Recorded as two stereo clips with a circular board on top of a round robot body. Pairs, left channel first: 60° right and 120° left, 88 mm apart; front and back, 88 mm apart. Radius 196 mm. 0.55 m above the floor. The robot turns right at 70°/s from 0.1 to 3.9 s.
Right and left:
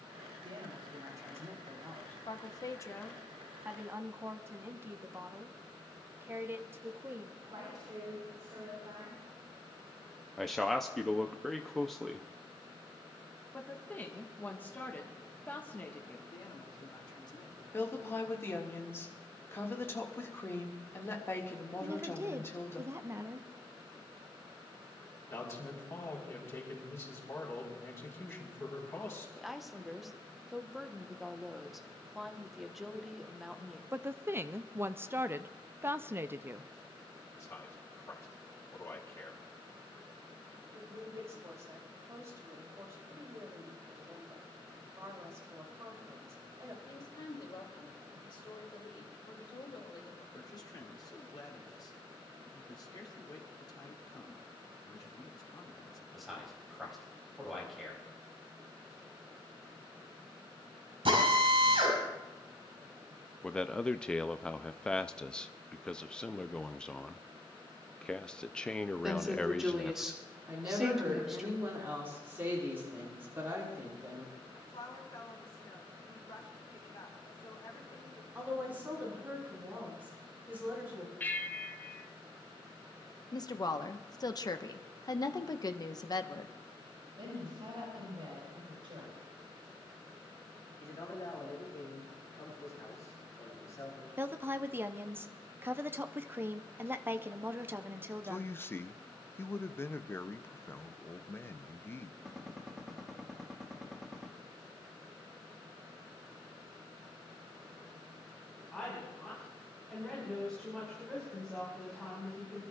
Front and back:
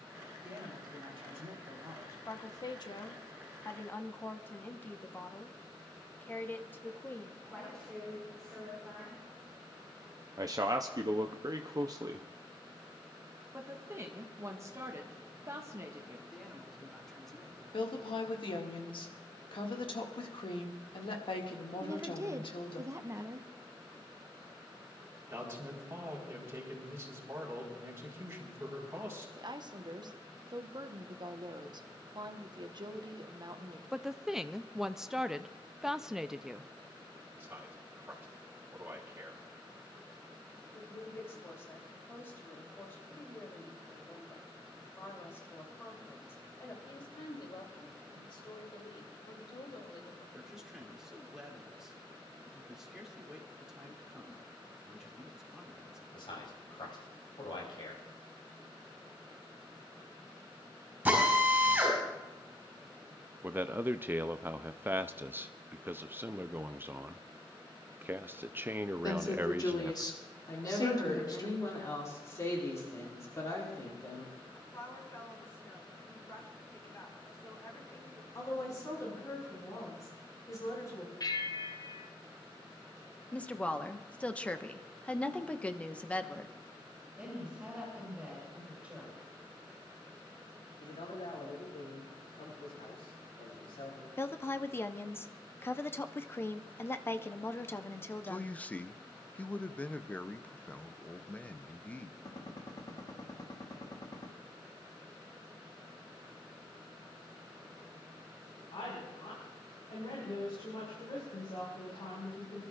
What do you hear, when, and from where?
0.4 s a man speaking: 115° left, 4 m; by 2.1 s 125° right, 4 m
2.2 s a woman speaking: 55° right, 1.2 m; by 7.3 s 65° left, 1.2 m
7.4 s a woman speaking: 80° left, 6 m
10.4 s a man speaking: 145° right, 0.8 m
13.5 s a woman speaking: 125° right, 1.6 m
16.3 s a man speaking: 85° right, 3 m
17.7 s a woman speaking: straight ahead, 2 m
21.8 s a woman speaking: 155° left, 1.1 m
25.3 s a man speaking: 115° right, 4 m
29.4 s a woman speaking: 150° right, 1.3 m
33.9 s a woman speaking: 100° left, 0.7 m
37.4 s a man speaking: 115° right, 3.5 m
40.7 s a woman speaking: 65° left, 3 m
46.9 s a woman speaking: 30° right, 3 m
50.3 s a man speaking: 95° right, 3.5 m
56.1 s a man speaking: 30° left, 5.5 m
61.0 s a drill: 105° left, 7 m
63.4 s a man speaking: 130° right, 0.7 m
69.0 s a woman speaking: 35° left, 2.5 m
70.5 s a woman speaking: 55° left, 3.5 m
74.5 s a woman speaking: 60° right, 5 m
78.3 s a woman speaking: 50° left, 6 m
81.2 s a bell: straight ahead, 1.2 m
83.3 s a woman speaking: 70° right, 1.2 m
87.2 s a woman speaking: 100° left, 7 m
90.8 s a man speaking: 5° right, 9 m
94.2 s a woman speaking: 60° left, 0.9 m
98.3 s a man speaking: 50° right, 0.8 m
102.2 s a gunshot: 35° left, 1.8 m
108.7 s a woman speaking: 25° left, 5 m